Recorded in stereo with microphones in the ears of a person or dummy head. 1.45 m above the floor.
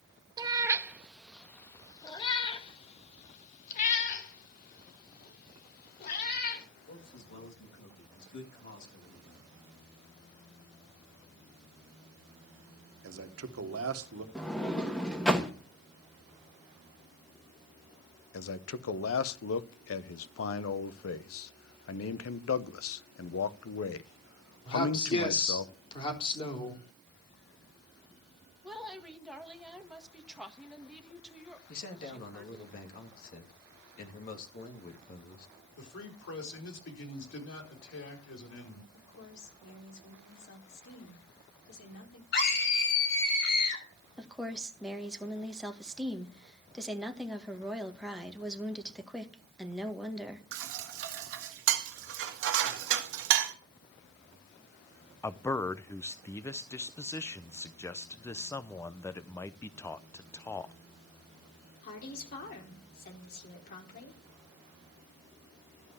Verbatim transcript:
As well as Mukoki, there's good cause to leave. As I took a last look, as I took a last look at his fine old face, I named him Douglas and walked away, humming to yes, myself. Perhaps no. Well, Irene, darling, I must be trotting and leave you to your... He sat down on the little bank opposite, in her most languid pose. The free press in its beginnings did not attack as an enemy. Of course, Mary's womanly self-esteem, to say nothing... Of course, Mary's womanly self-esteem, to say nothing of her royal pride, was wounded to the quick, and no wonder. A bird whose thievish disposition suggested to someone that it might be taught to talk. Hardy's farm, said Miss Hewitt promptly.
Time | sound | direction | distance
0.4 | a cat meowing | 25° right (ahead or behind) | 1.0 m
6.9 | a man speaking | 80° left | 9.5 m
13.0 | a man speaking | 80° right | 1.5 m
14.3 | a sliding door | 5° left (ahead or behind) | 1.4 m
18.3 | a man speaking | 85° left | 0.9 m
24.6 | a man speaking | 35° left (ahead or behind) | 3.5 m
28.6 | a woman speaking | 5° right (ahead or behind) | 1.8 m
31.7 | a man speaking | 55° left (ahead or behind) | 2.5 m
35.8 | a man speaking | 80° left | 5 m
38.9 | a woman speaking | 80° left | 4.5 m
42.3 | a scream | 65° left (ahead or behind) | 6.5 m
44.2 | a woman speaking | 5° right (ahead or behind) | 1.8 m
50.5 | dishes clattering | 75° right (ahead or behind) | 1.4 m
55.2 | a man speaking | 15° left (ahead or behind) | 0.6 m
61.8 | a woman speaking | 60° left (ahead or behind) | 4 m